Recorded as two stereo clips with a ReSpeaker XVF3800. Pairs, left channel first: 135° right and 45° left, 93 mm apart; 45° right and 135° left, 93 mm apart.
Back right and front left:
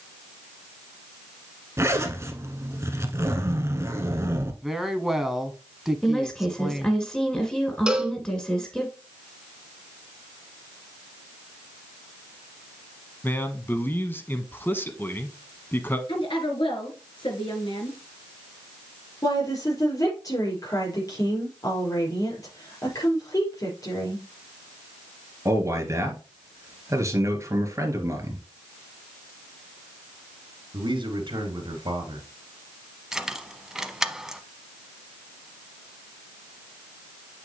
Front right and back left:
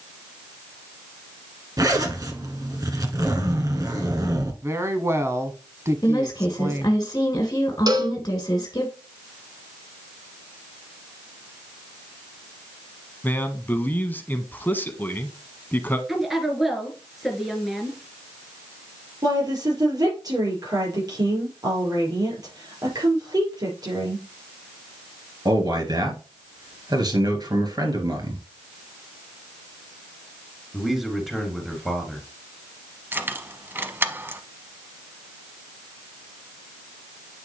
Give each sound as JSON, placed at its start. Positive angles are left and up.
{"t": 1.8, "sound": "a zipper", "azimuth_deg": 100, "distance_m": 1.4}
{"t": 4.6, "sound": "a woman speaking", "azimuth_deg": 130, "distance_m": 1.1}
{"t": 6.0, "sound": "a woman speaking", "azimuth_deg": -60, "distance_m": 1.8}
{"t": 7.9, "sound": "a cowbell", "azimuth_deg": 125, "distance_m": 1.0}
{"t": 13.2, "sound": "a man speaking", "azimuth_deg": -95, "distance_m": 1.2}
{"t": 16.1, "sound": "a woman speaking", "azimuth_deg": -140, "distance_m": 2.5}
{"t": 19.2, "sound": "a woman speaking", "azimuth_deg": 180, "distance_m": 4.5}
{"t": 25.4, "sound": "a man speaking", "azimuth_deg": 100, "distance_m": 3.0}
{"t": 30.7, "sound": "a man speaking", "azimuth_deg": 45, "distance_m": 2.5}
{"t": 33.1, "sound": "keys jangling", "azimuth_deg": 120, "distance_m": 0.7}